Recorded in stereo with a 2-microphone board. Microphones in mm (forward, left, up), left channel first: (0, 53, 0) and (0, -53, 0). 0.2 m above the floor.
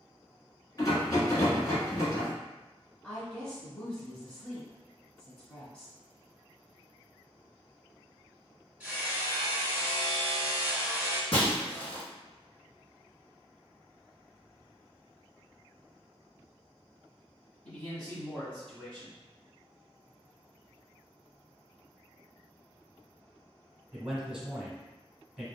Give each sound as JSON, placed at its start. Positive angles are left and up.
{"t": 0.8, "sound": "a rattle", "side_deg": 35, "distance_m": 1.5}
{"t": 3.0, "sound": "a woman speaking", "side_deg": 15, "distance_m": 1.0}
{"t": 8.8, "sound": "hammering", "side_deg": -10, "distance_m": 1.7}
{"t": 11.3, "sound": "breaking glass", "side_deg": 60, "distance_m": 1.3}
{"t": 17.6, "sound": "a man speaking", "side_deg": 15, "distance_m": 1.5}
{"t": 23.9, "sound": "a man speaking", "side_deg": -5, "distance_m": 1.0}